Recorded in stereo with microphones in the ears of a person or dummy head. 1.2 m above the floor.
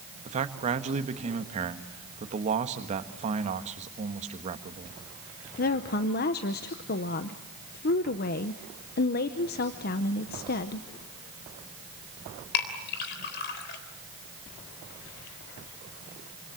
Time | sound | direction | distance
0.2 | a man speaking | 30° right (ahead or behind) | 1.5 m
5.6 | a woman speaking | 45° left (ahead or behind) | 0.8 m
12.5 | a clink | 60° left (ahead or behind) | 3.5 m